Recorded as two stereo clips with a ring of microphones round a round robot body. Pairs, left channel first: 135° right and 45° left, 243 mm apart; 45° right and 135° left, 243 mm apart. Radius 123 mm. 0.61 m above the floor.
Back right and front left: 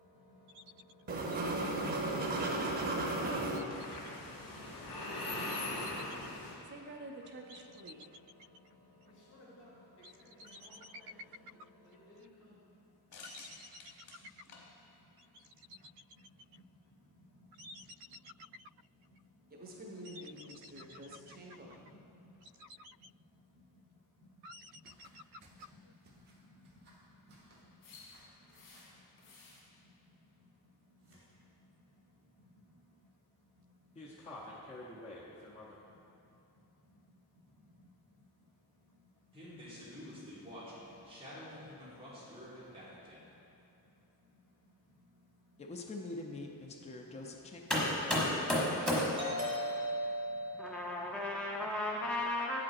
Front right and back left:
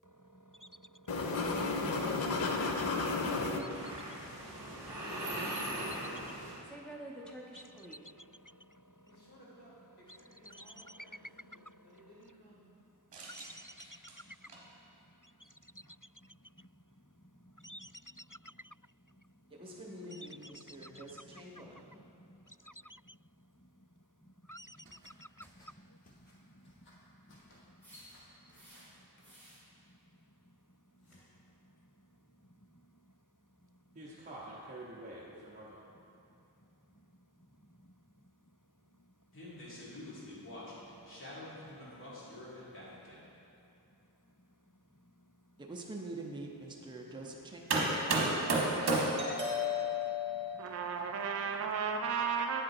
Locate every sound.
1.1 s writing: 10° right, 0.5 m
3.7 s breathing: 145° right, 1.8 m
6.6 s a woman speaking: 40° left, 0.7 m
9.0 s a man speaking: 95° right, 2.5 m
13.1 s crushing: 165° right, 0.9 m
19.5 s a woman speaking: 75° left, 0.9 m
24.9 s footsteps: 130° left, 0.6 m; by 28.8 s 5° right, 2.5 m
27.8 s a splash: 130° right, 1.8 m
31.0 s tearing paper: 10° right, 2.5 m
34.0 s a man speaking: 175° left, 0.7 m
39.3 s a man speaking: 20° right, 2 m
45.6 s a woman speaking: 170° right, 0.6 m
47.7 s hammering: 140° left, 1.1 m
49.2 s a doorbell: 95° left, 1.3 m
50.6 s a trumpet: 140° left, 0.5 m